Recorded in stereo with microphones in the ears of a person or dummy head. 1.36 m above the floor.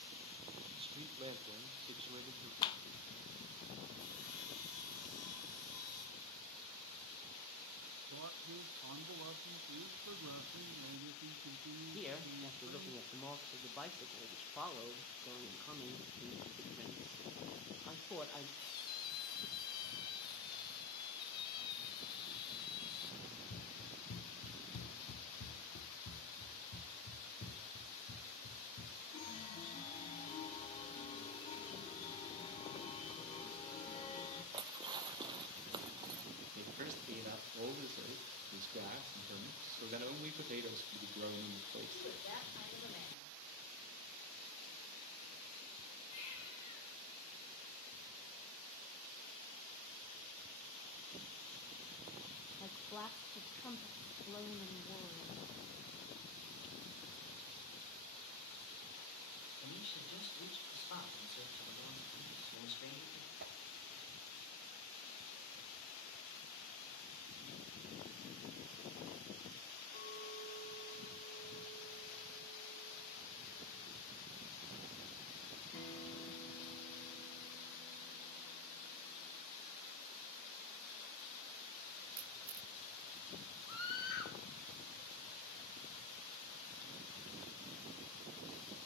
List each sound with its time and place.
0.8 s a man speaking: 30° right (ahead or behind), 0.8 m
2.6 s a clap: 25° left (ahead or behind), 0.5 m
4.0 s sawing: 80° left, 7 m
8.1 s a man speaking: 85° right, 0.8 m
11.9 s a woman speaking: centre (ahead or behind), 1.0 m
18.6 s a squeak: 25° left (ahead or behind), 0.7 m
23.2 s running footsteps: 45° left (ahead or behind), 1.9 m; by 28.9 s 55° left (ahead or behind), 5.5 m
29.1 s a chime: 30° left (ahead or behind), 1.0 m
34.5 s dishes clattering: 25° right (ahead or behind), 0.6 m
36.6 s a man speaking: 40° right (ahead or behind), 1.9 m
41.9 s a woman speaking: 55° left (ahead or behind), 5 m
46.1 s a baby crying: 85° left, 8 m
52.6 s a woman speaking: 5° left (ahead or behind), 0.9 m
59.6 s a man speaking: 65° left (ahead or behind), 5 m
63.4 s a whoosh: 60° right (ahead or behind), 0.8 m
69.9 s a clink: 30° left (ahead or behind), 3.5 m
75.7 s a guitar: 30° left (ahead or behind), 3.5 m
82.2 s a camera shutter: 80° right, 0.7 m
83.7 s a scream: 65° left (ahead or behind), 5.5 m